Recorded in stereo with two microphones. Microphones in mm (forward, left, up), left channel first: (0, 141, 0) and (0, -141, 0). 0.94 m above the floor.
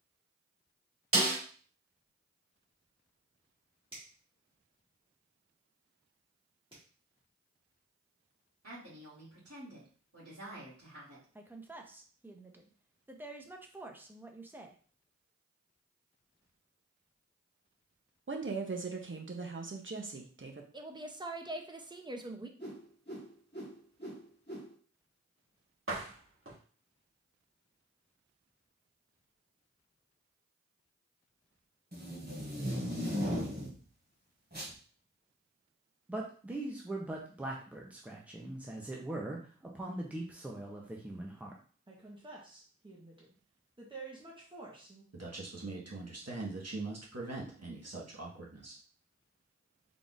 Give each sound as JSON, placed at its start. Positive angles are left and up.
{"t": 1.1, "sound": "a snare drum", "side_deg": -50, "distance_m": 2.0}
{"t": 3.9, "sound": "a finger snap", "side_deg": -20, "distance_m": 1.9}
{"t": 8.6, "sound": "a woman speaking", "side_deg": -60, "distance_m": 2.0}
{"t": 11.3, "sound": "a woman speaking", "side_deg": -5, "distance_m": 0.6}
{"t": 18.3, "sound": "a woman speaking", "side_deg": -45, "distance_m": 0.7}
{"t": 20.7, "sound": "a woman speaking", "side_deg": -15, "distance_m": 0.6}
{"t": 22.6, "sound": "a whoosh", "side_deg": 35, "distance_m": 1.2}
{"t": 25.9, "sound": "a door slam", "side_deg": -50, "distance_m": 1.3}
{"t": 31.9, "sound": "tape being pulled", "side_deg": -35, "distance_m": 1.4}
{"t": 36.1, "sound": "a man speaking", "side_deg": -5, "distance_m": 0.6}
{"t": 41.9, "sound": "a woman speaking", "side_deg": -15, "distance_m": 0.8}
{"t": 45.1, "sound": "a man speaking", "side_deg": -60, "distance_m": 1.1}